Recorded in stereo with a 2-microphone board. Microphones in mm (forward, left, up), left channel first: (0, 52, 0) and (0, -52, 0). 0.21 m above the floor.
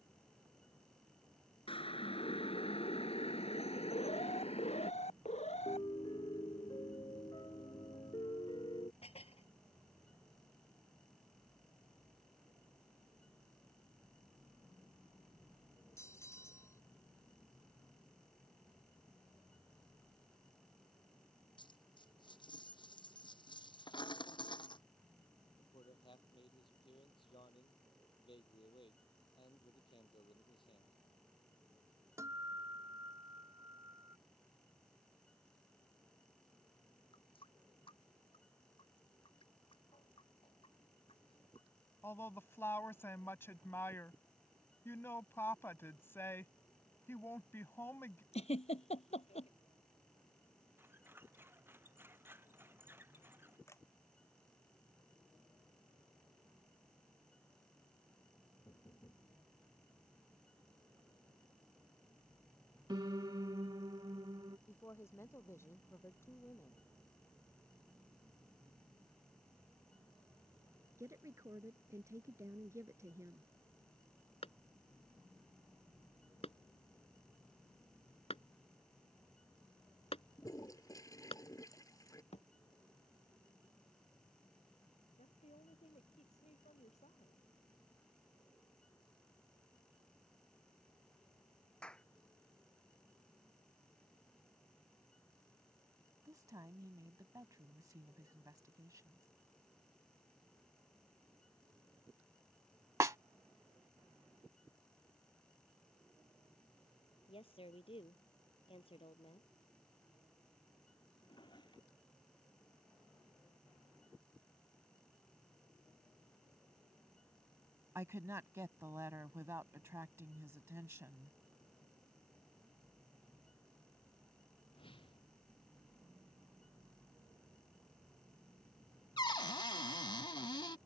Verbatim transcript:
Porter half made his appearance, yawning, vaguely awake, and with a candle in his hand. Although the flowers I much admire, you know Papa did say he won't be home again. Before his mental vision hovered two women. Get it recorded and take it down and give it to him. That's the only thing that keeps me from your side. This time he made the bedroom the scene of his investigations. Yes, sir, we do, answered Old Matt. I could not get the letter without attracting his attention.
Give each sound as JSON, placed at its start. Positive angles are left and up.
{"t": 1.7, "sound": "a siren", "side_deg": 55}
{"t": 3.9, "sound": "an alarm", "side_deg": 80}
{"t": 5.7, "sound": "a piano", "side_deg": 45}
{"t": 9.0, "sound": "dishes clattering", "side_deg": 65}
{"t": 16.0, "sound": "a bell", "side_deg": 25}
{"t": 21.6, "sound": "a dropped coin", "side_deg": 45}
{"t": 25.6, "sound": "a man speaking", "side_deg": 50}
{"t": 32.2, "sound": "a guitar", "side_deg": -25}
{"t": 37.1, "sound": "a running tap", "side_deg": 55}
{"t": 42.0, "sound": "a woman speaking", "side_deg": 20}
{"t": 48.3, "sound": "a giggle", "side_deg": 75}
{"t": 50.8, "sound": "a squeak", "side_deg": -20}
{"t": 53.7, "sound": "a camera shutter", "side_deg": 25}
{"t": 58.6, "sound": "knocking", "side_deg": 30}
{"t": 62.9, "sound": "a piano", "side_deg": -40}
{"t": 64.7, "sound": "a woman speaking", "side_deg": 25}
{"t": 71.0, "sound": "a woman speaking", "side_deg": -25}
{"t": 74.4, "sound": "a clap", "side_deg": 65}
{"t": 80.4, "sound": "a toilet flushing", "side_deg": 30}
{"t": 82.3, "sound": "a thud", "side_deg": 70}
{"t": 85.2, "sound": "a woman speaking", "side_deg": 85}
{"t": 91.8, "sound": "a clap", "side_deg": 10}
{"t": 96.2, "sound": "a woman speaking", "side_deg": -30}
{"t": 103.0, "sound": "a snare drum", "side_deg": -30}
{"t": 107.3, "sound": "a woman speaking", "side_deg": 55}
{"t": 111.2, "sound": "a drawer", "side_deg": 45}
{"t": 118.0, "sound": "a woman speaking", "side_deg": -25}
{"t": 124.7, "sound": "a whoosh", "side_deg": 50}
{"t": 129.2, "sound": "a cupboard door", "side_deg": 45}